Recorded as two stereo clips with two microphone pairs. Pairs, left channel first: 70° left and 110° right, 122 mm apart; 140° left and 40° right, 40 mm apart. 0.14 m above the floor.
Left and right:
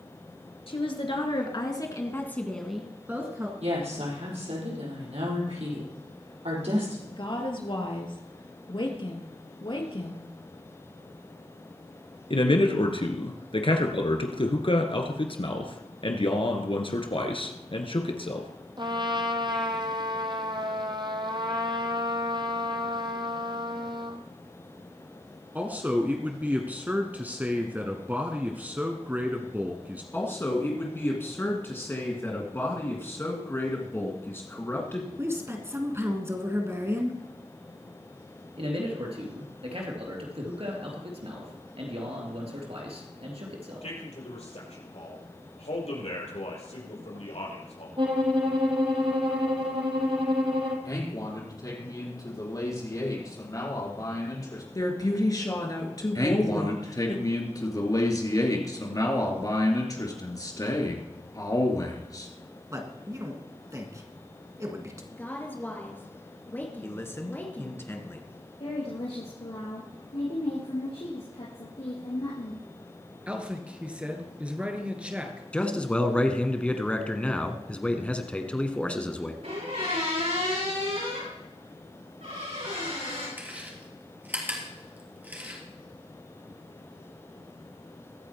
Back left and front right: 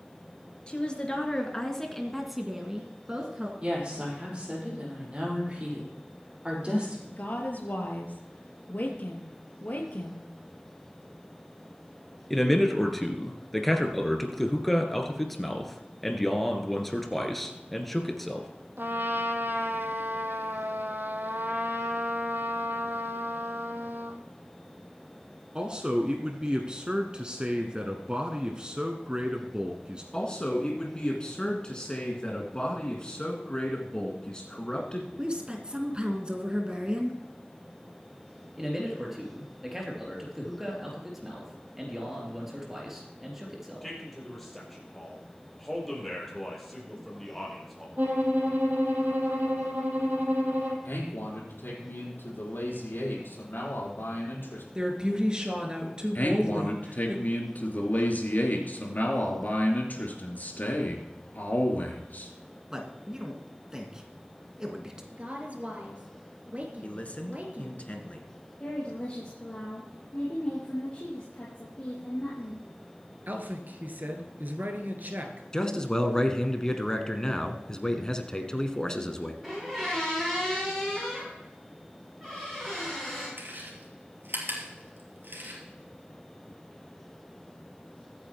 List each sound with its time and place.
0.7 s a woman speaking: 85° left, 3 m; by 3.5 s 70° right, 2.0 m
3.6 s a woman speaking: 100° right, 5.5 m
7.1 s a woman speaking: 105° left, 3 m
12.3 s a man speaking: 55° left, 1.9 m
18.8 s a trumpet: 65° right, 1.0 m
25.6 s a man speaking: 60° right, 1.1 m
30.1 s a man speaking: 110° left, 1.8 m
35.2 s a woman speaking: 70° right, 1.7 m
38.6 s a man speaking: 120° right, 3 m
43.8 s a man speaking: 55° left, 5 m
48.0 s a violin: 70° right, 2 m
50.9 s a man speaking: 125° left, 5 m
54.8 s a woman speaking: 20° left, 2.5 m
56.1 s a man speaking: 120° left, 3 m
62.7 s a man speaking: 90° right, 1.8 m
65.1 s a woman speaking: straight ahead, 2.5 m
66.8 s a man speaking: 125° left, 1.7 m
68.6 s a woman speaking: 85° left, 3 m
73.3 s a man speaking: 35° right, 2.0 m
75.5 s a man speaking: 125° left, 1.1 m
79.4 s a squeak: 125° right, 7.5 m
83.4 s chewing: 40° right, 3.5 m